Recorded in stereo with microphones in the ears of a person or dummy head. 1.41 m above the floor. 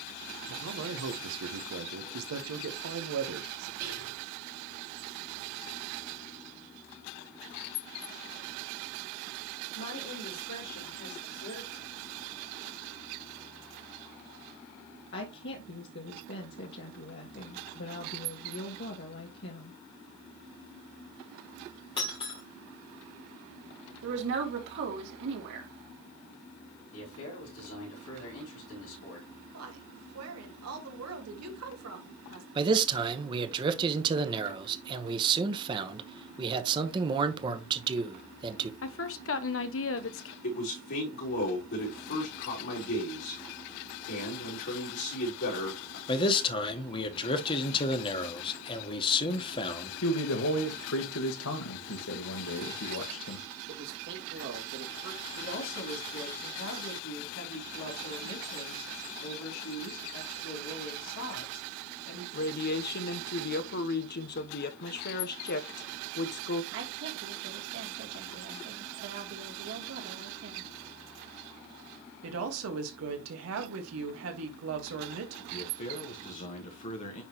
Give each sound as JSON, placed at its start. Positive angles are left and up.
{"t": 0.5, "sound": "a man speaking", "side_deg": -80, "distance_m": 1.1}
{"t": 3.8, "sound": "whispering", "side_deg": -65, "distance_m": 4.5}
{"t": 9.7, "sound": "a woman speaking", "side_deg": 85, "distance_m": 3.5}
{"t": 15.1, "sound": "a woman speaking", "side_deg": 60, "distance_m": 1.3}
{"t": 22.0, "sound": "breaking glass", "side_deg": 25, "distance_m": 1.3}
{"t": 24.0, "sound": "a woman speaking", "side_deg": -70, "distance_m": 2.5}
{"t": 26.9, "sound": "a man speaking", "side_deg": 90, "distance_m": 4.5}
{"t": 29.5, "sound": "a woman speaking", "side_deg": -85, "distance_m": 2.5}
{"t": 32.5, "sound": "a man speaking", "side_deg": -25, "distance_m": 0.9}
{"t": 38.8, "sound": "a woman speaking", "side_deg": 70, "distance_m": 0.8}
{"t": 40.4, "sound": "a man speaking", "side_deg": 60, "distance_m": 3.5}
{"t": 46.1, "sound": "a man speaking", "side_deg": 30, "distance_m": 1.2}
{"t": 50.0, "sound": "a man speaking", "side_deg": 80, "distance_m": 1.5}
{"t": 53.7, "sound": "a man speaking", "side_deg": -65, "distance_m": 2.0}
{"t": 55.4, "sound": "a woman speaking", "side_deg": 75, "distance_m": 3.0}
{"t": 62.3, "sound": "a woman speaking", "side_deg": 55, "distance_m": 0.9}
{"t": 66.7, "sound": "a woman speaking", "side_deg": -70, "distance_m": 2.5}
{"t": 72.2, "sound": "a woman speaking", "side_deg": -80, "distance_m": 1.5}
{"t": 75.5, "sound": "a man speaking", "side_deg": 40, "distance_m": 1.3}